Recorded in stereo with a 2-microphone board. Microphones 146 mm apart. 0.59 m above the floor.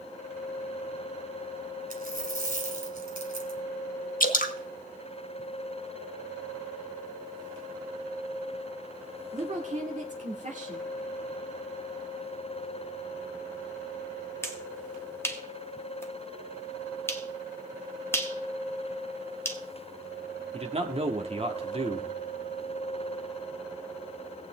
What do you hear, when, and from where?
1.9 s a dropped coin: 80° right, 1.7 m
4.2 s dripping: 70° left (ahead or behind), 0.9 m
9.3 s a woman speaking: 55° right (ahead or behind), 1.5 m
14.4 s a finger snap: 15° left (ahead or behind), 1.0 m
20.5 s a man speaking: 45° right (ahead or behind), 1.2 m